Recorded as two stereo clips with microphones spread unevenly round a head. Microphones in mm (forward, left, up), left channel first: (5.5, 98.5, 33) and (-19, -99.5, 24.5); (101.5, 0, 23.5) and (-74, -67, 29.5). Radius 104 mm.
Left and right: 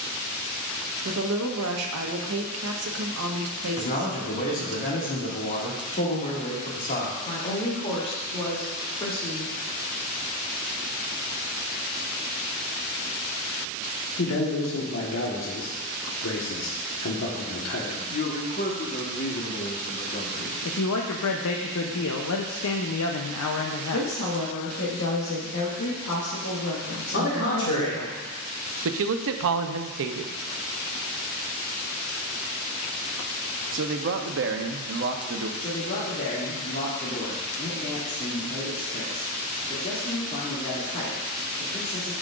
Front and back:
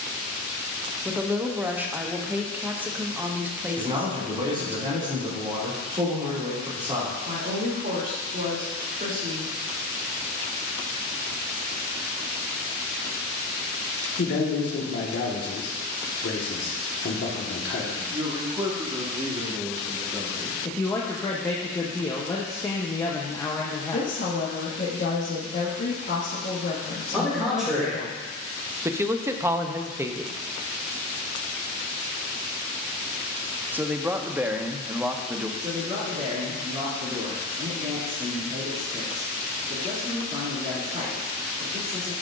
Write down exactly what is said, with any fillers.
With a little brush, I will paint capsicum on these places. Acknowledge the oasis of innocence of the water, full of lake for facade. My only course was proceed. Evangelism by galaxies, races, and public entire. Your request is unreasonable, Mister Montgomery. If you like your bread baked a good deal, let it stand in the oven an hour and a half. This, however, it does in every possible reference. On the contrary. But she looked at Paul and hesitated. So they brought the bearing and locked the door. So they brought the bearing and locked the door. And the dance scene made its tricks. But just when the fun was at its height, the princess's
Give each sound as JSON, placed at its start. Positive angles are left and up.
{"t": 1.1, "sound": "a woman speaking", "azimuth_deg": -80, "distance_m": 1.0}
{"t": 3.8, "sound": "a man speaking", "azimuth_deg": 130, "distance_m": 2.0}
{"t": 7.2, "sound": "a woman speaking", "azimuth_deg": 145, "distance_m": 2.5}
{"t": 14.2, "sound": "a man speaking", "azimuth_deg": 55, "distance_m": 1.5}
{"t": 18.1, "sound": "a man speaking", "azimuth_deg": 130, "distance_m": 1.4}
{"t": 20.6, "sound": "a man speaking", "azimuth_deg": 100, "distance_m": 0.7}
{"t": 23.9, "sound": "a woman speaking", "azimuth_deg": 65, "distance_m": 1.7}
{"t": 27.1, "sound": "a man speaking", "azimuth_deg": 110, "distance_m": 2.5}
{"t": 28.9, "sound": "a man speaking", "azimuth_deg": -80, "distance_m": 0.6}
{"t": 33.7, "sound": "a man speaking", "azimuth_deg": -75, "distance_m": 0.8}
{"t": 35.6, "sound": "a man speaking", "azimuth_deg": 140, "distance_m": 2.5}